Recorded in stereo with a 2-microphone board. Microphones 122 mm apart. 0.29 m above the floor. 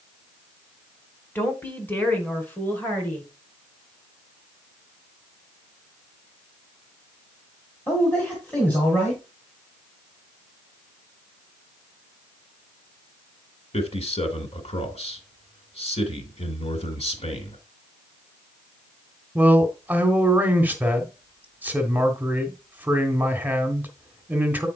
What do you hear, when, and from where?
1.4 s a woman speaking: 15° left (ahead or behind), 1.7 m
7.9 s a man speaking: 15° left (ahead or behind), 2.5 m
13.7 s a man speaking: 60° left (ahead or behind), 2 m
19.4 s a man speaking: 15° right (ahead or behind), 1.4 m